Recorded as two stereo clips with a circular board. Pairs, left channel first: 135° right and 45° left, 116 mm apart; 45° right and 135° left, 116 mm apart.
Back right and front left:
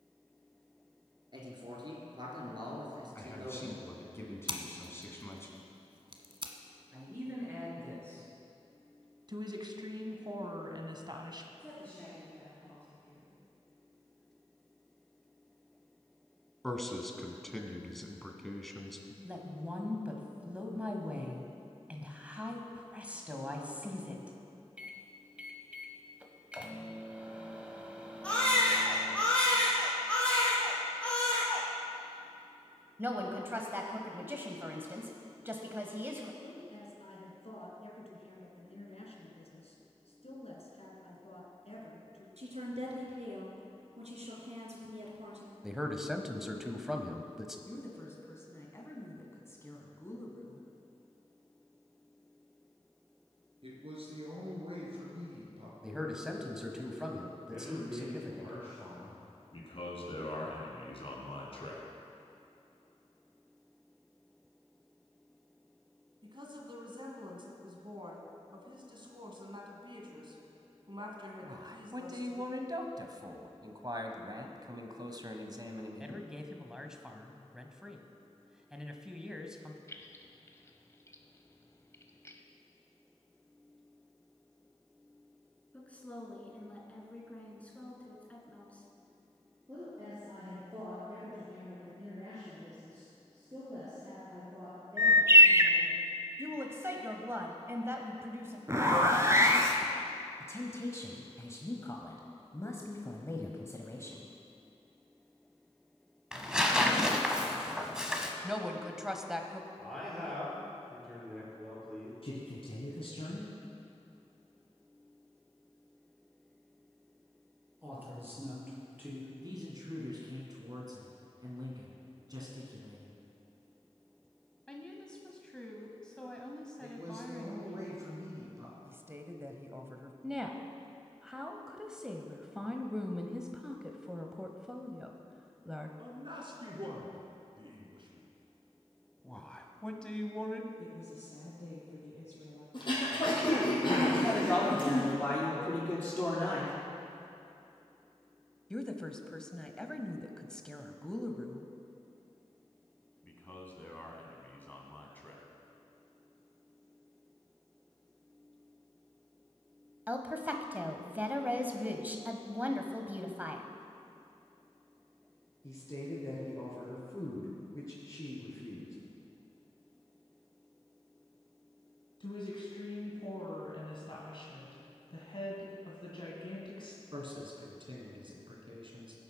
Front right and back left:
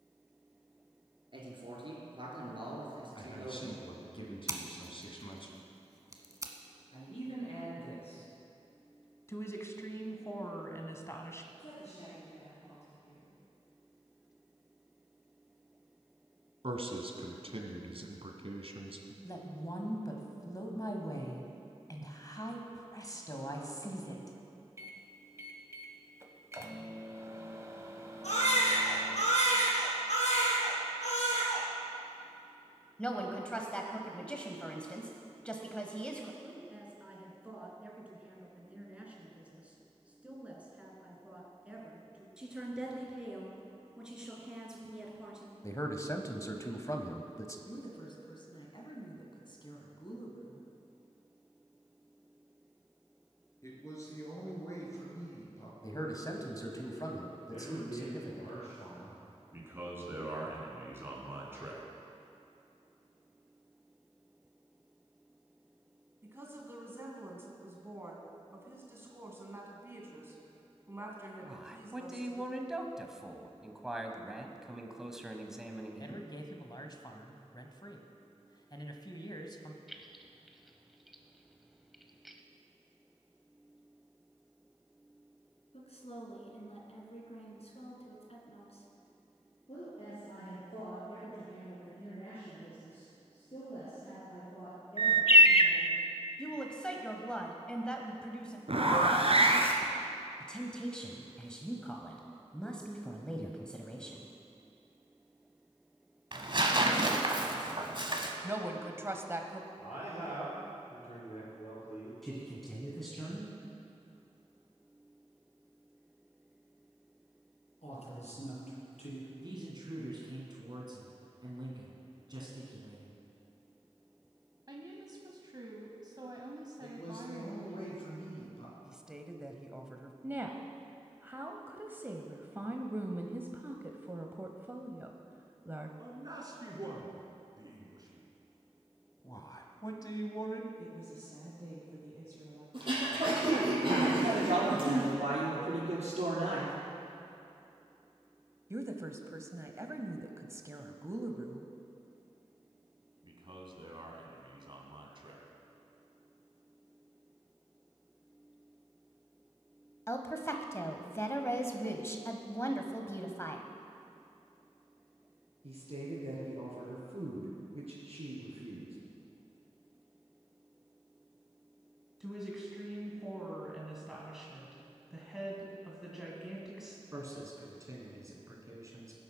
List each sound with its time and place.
1.3 s a man speaking: 90° left, 3.5 m
3.1 s a man speaking: 70° right, 2.5 m
4.5 s scissors: 80° left, 1.2 m
6.9 s a man speaking: 25° right, 4.5 m
9.3 s a woman speaking: 15° left, 1.4 m
11.6 s a woman speaking: 55° right, 4.5 m
16.6 s a man speaking: 135° left, 1.7 m
19.2 s a woman speaking: 25° right, 1.8 m
24.8 s a microwave: 110° left, 1.3 m
28.2 s a baby crying: 55° right, 3 m
33.0 s a woman speaking: 15° left, 1.1 m
36.4 s a woman speaking: 150° right, 3 m
42.4 s a woman speaking: 50° left, 3 m
45.6 s a man speaking: 40° right, 1.0 m
47.7 s a woman speaking: 75° right, 2.5 m
53.6 s a man speaking: 15° left, 3.5 m
55.8 s a man speaking: 35° right, 1.7 m
57.5 s a man speaking: 25° right, 4 m
59.5 s a man speaking: 160° right, 3 m
66.2 s a woman speaking: 70° left, 2.5 m
71.4 s a man speaking: 50° left, 1.3 m
76.0 s a man speaking: 35° right, 1.3 m
79.9 s keys jangling: 135° right, 1.0 m
85.7 s a woman speaking: 60° right, 2.5 m
89.7 s a woman speaking: 15° right, 5 m
95.0 s a bird: 20° right, 0.6 m
96.4 s a woman speaking: 25° left, 1.1 m
98.7 s a zipper: 110° left, 1.6 m
100.4 s a woman speaking: 120° right, 1.1 m
106.3 s tearing paper: 125° left, 1.5 m
108.4 s a woman speaking: 125° left, 1.1 m
109.8 s a man speaking: 45° right, 5.5 m
112.2 s a man speaking: 135° right, 1.9 m
117.8 s a man speaking: 30° right, 5.5 m
119.4 s a man speaking: 90° left, 2.5 m
124.7 s a woman speaking: 145° left, 1.2 m
126.8 s a man speaking: 15° right, 3.5 m
128.8 s a woman speaking: 60° left, 1.0 m
130.2 s a woman speaking: 115° left, 0.9 m
136.0 s a man speaking: 85° left, 2.5 m
139.2 s a man speaking: 60° right, 1.3 m
140.8 s a woman speaking: 155° right, 4.5 m
142.7 s throat clearing: straight behind, 4.5 m
144.2 s a man speaking: 155° left, 6 m
148.7 s a woman speaking: 150° left, 1.1 m
153.2 s a man speaking: 155° left, 2 m
160.1 s a woman speaking: 10° right, 1.1 m
165.6 s a woman speaking: 165° left, 5 m
172.2 s a woman speaking: 140° right, 2 m
177.1 s a man speaking: 75° left, 3 m